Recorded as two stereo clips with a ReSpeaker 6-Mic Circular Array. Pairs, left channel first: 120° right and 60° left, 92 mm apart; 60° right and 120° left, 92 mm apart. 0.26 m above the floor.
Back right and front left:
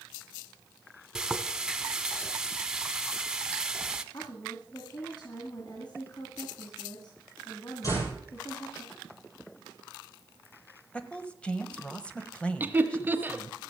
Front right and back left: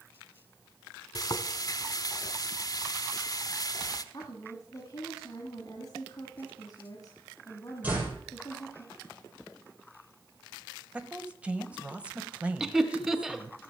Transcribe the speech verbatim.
Afterwards, there came a time when Edison called Beckles words, and one day, we can have Beckles James Ross McLean, she said.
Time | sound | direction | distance
1.1 | frying | 20° right | 0.8 m
4.1 | a woman speaking | 100° right | 2.5 m
7.8 | a door slam | 170° right | 5.5 m
10.9 | a woman speaking | straight behind | 1.1 m
12.6 | laughter | 45° left | 1.2 m